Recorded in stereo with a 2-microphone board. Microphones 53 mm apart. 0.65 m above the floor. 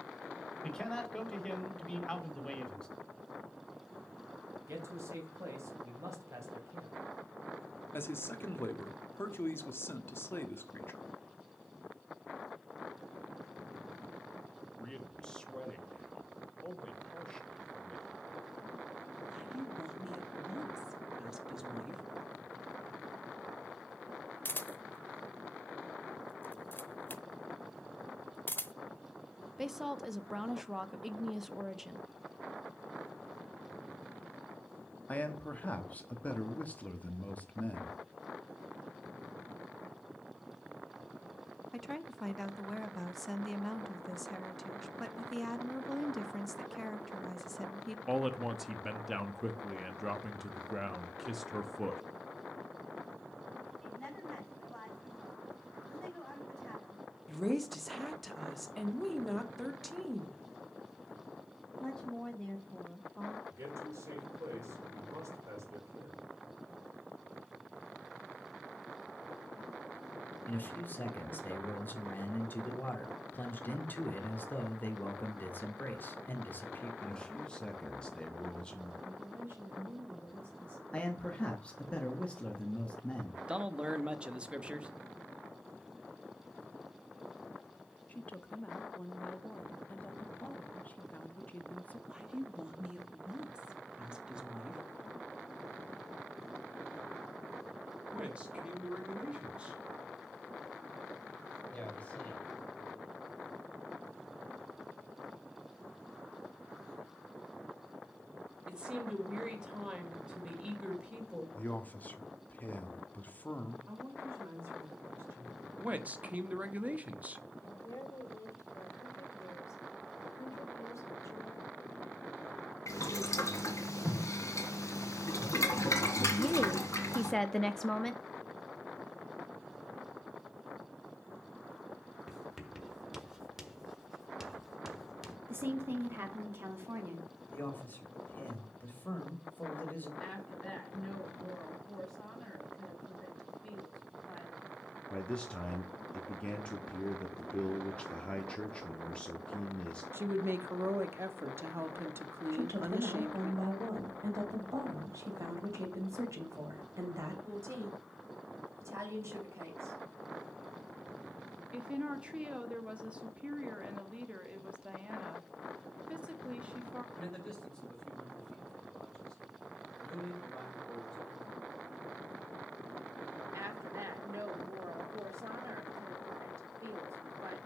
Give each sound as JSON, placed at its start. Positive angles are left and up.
{"t": 0.6, "sound": "a man speaking", "side_deg": 15, "distance_m": 1.7}
{"t": 4.6, "sound": "a man speaking", "side_deg": -65, "distance_m": 3.0}
{"t": 7.9, "sound": "a man speaking", "side_deg": 45, "distance_m": 1.1}
{"t": 14.8, "sound": "a man speaking", "side_deg": 10, "distance_m": 1.0}
{"t": 19.3, "sound": "a woman speaking", "side_deg": -15, "distance_m": 1.3}
{"t": 24.4, "sound": "a camera shutter", "side_deg": 40, "distance_m": 0.7}
{"t": 29.6, "sound": "a woman speaking", "side_deg": -5, "distance_m": 0.6}
{"t": 35.1, "sound": "a man speaking", "side_deg": 25, "distance_m": 1.1}
{"t": 41.7, "sound": "a woman speaking", "side_deg": 0, "distance_m": 0.6}
{"t": 48.1, "sound": "a man speaking", "side_deg": -5, "distance_m": 0.6}
{"t": 53.8, "sound": "a woman speaking", "side_deg": 10, "distance_m": 4.0}
{"t": 57.3, "sound": "a woman speaking", "side_deg": 0, "distance_m": 1.2}
{"t": 61.8, "sound": "a woman speaking", "side_deg": 10, "distance_m": 1.2}
{"t": 63.5, "sound": "a man speaking", "side_deg": -65, "distance_m": 2.5}
{"t": 70.5, "sound": "a man speaking", "side_deg": 35, "distance_m": 1.8}
{"t": 77.0, "sound": "a man speaking", "side_deg": 15, "distance_m": 1.0}
{"t": 79.0, "sound": "a woman speaking", "side_deg": -45, "distance_m": 3.0}
{"t": 80.9, "sound": "a man speaking", "side_deg": 20, "distance_m": 1.1}
{"t": 83.5, "sound": "a man speaking", "side_deg": -20, "distance_m": 0.6}
{"t": 88.1, "sound": "a woman speaking", "side_deg": 25, "distance_m": 0.9}
{"t": 92.1, "sound": "a woman speaking", "side_deg": -20, "distance_m": 1.1}
{"t": 98.1, "sound": "a man speaking", "side_deg": -25, "distance_m": 1.7}
{"t": 101.7, "sound": "a man speaking", "side_deg": 25, "distance_m": 3.5}
{"t": 108.7, "sound": "a woman speaking", "side_deg": -20, "distance_m": 3.0}
{"t": 111.5, "sound": "a man speaking", "side_deg": 30, "distance_m": 1.2}
{"t": 113.9, "sound": "a woman speaking", "side_deg": -50, "distance_m": 2.0}
{"t": 115.8, "sound": "a man speaking", "side_deg": -30, "distance_m": 0.8}
{"t": 117.6, "sound": "a woman speaking", "side_deg": 70, "distance_m": 2.0}
{"t": 122.9, "sound": "boiling", "side_deg": 75, "distance_m": 1.9}
{"t": 126.3, "sound": "a woman speaking", "side_deg": 5, "distance_m": 0.6}
{"t": 132.3, "sound": "writing", "side_deg": -10, "distance_m": 1.2}
{"t": 135.5, "sound": "a woman speaking", "side_deg": -45, "distance_m": 1.3}
{"t": 137.5, "sound": "a man speaking", "side_deg": 35, "distance_m": 2.5}
{"t": 140.2, "sound": "a woman speaking", "side_deg": 5, "distance_m": 4.0}
{"t": 145.1, "sound": "a man speaking", "side_deg": 20, "distance_m": 1.0}
{"t": 150.1, "sound": "a woman speaking", "side_deg": -50, "distance_m": 0.8}
{"t": 152.5, "sound": "a woman speaking", "side_deg": -75, "distance_m": 3.0}
{"t": 157.4, "sound": "a woman speaking", "side_deg": -60, "distance_m": 4.0}
{"t": 161.7, "sound": "a woman speaking", "side_deg": -20, "distance_m": 1.3}
{"t": 167.1, "sound": "a man speaking", "side_deg": 15, "distance_m": 3.5}
{"t": 173.5, "sound": "a woman speaking", "side_deg": -65, "distance_m": 1.9}